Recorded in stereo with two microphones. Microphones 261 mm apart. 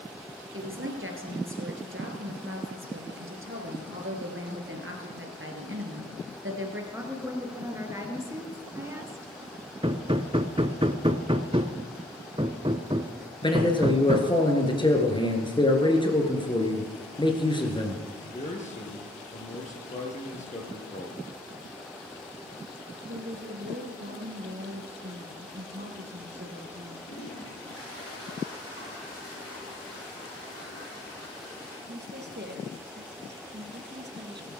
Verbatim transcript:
It was like Jackson and Stuart to drop from the clouds this morning and to tell them, although the land had been occupied by the enemy, that their brick are we going to put on our diving suits? I asked. Benedetto, you are falling into terrible hands. They are ready to open for you. Make use of them. Very soon, a more surprising discovery followed.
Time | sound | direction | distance
0.5 | a woman speaking | 50° right (ahead or behind) | 2.5 m
6.9 | a woman speaking | 10° right (ahead or behind) | 1.9 m
9.8 | hammering | 20° right (ahead or behind) | 0.6 m
13.4 | a man speaking | 20° left (ahead or behind) | 2 m
18.3 | a man speaking | 25° left (ahead or behind) | 2.5 m
23.1 | a woman speaking | 40° right (ahead or behind) | 4 m
27.1 | a toilet flushing | 60° left (ahead or behind) | 8 m
31.9 | a woman speaking | 40° right (ahead or behind) | 1.7 m